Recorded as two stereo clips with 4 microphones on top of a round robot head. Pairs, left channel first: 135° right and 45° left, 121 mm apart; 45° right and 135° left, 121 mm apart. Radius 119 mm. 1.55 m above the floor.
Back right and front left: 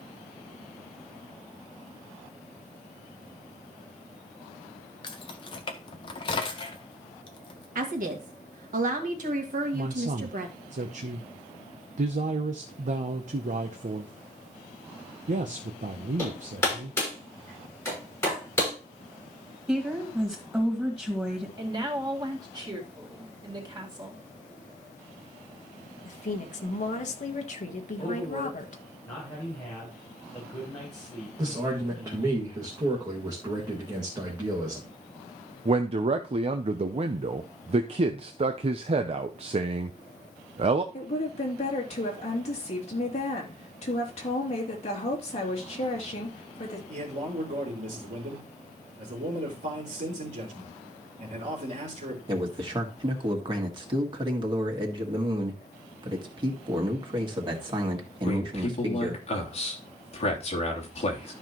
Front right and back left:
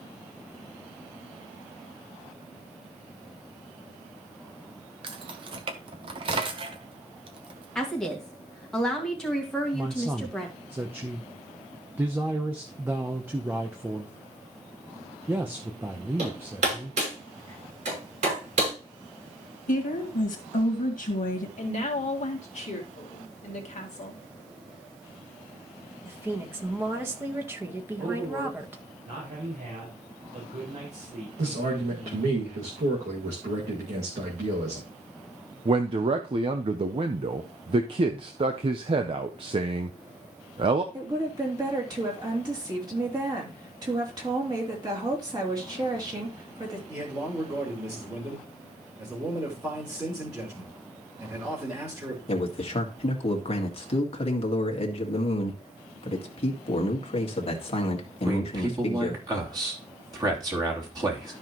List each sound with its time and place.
5.0 s keys jangling: 175° left, 0.7 m
7.8 s a woman speaking: 40° left, 1.9 m
9.7 s a man speaking: 60° left, 0.8 m
16.2 s hammering: 155° left, 6.5 m
19.7 s a woman speaking: 40° right, 1.9 m
21.6 s a woman speaking: 15° right, 2.0 m
26.1 s a woman speaking: 155° right, 1.4 m
28.0 s a man speaking: 160° left, 5 m
31.4 s a man speaking: 105° left, 2 m
35.6 s a man speaking: 85° left, 0.6 m
40.9 s a woman speaking: 170° right, 3 m
46.9 s a man speaking: 65° left, 3.5 m
52.3 s a man speaking: 5° right, 1.9 m
58.2 s a man speaking: 170° right, 3 m